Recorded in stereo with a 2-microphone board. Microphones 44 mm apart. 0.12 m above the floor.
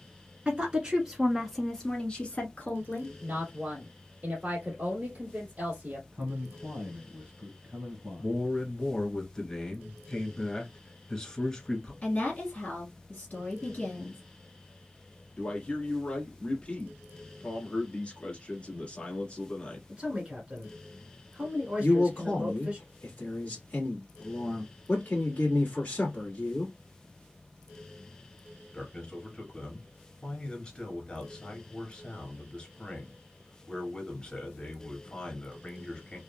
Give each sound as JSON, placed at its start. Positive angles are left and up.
{"t": 0.5, "sound": "a woman speaking", "side_deg": -30, "distance_m": 1.2}
{"t": 3.2, "sound": "a woman speaking", "side_deg": -40, "distance_m": 1.9}
{"t": 6.1, "sound": "a man speaking", "side_deg": -30, "distance_m": 1.4}
{"t": 8.2, "sound": "a man speaking", "side_deg": 15, "distance_m": 1.3}
{"t": 12.0, "sound": "a woman speaking", "side_deg": 40, "distance_m": 2.0}
{"t": 15.4, "sound": "a man speaking", "side_deg": 30, "distance_m": 1.4}
{"t": 19.9, "sound": "a man speaking", "side_deg": -25, "distance_m": 1.5}
{"t": 21.8, "sound": "a man speaking", "side_deg": 30, "distance_m": 1.4}
{"t": 28.7, "sound": "a man speaking", "side_deg": 25, "distance_m": 1.5}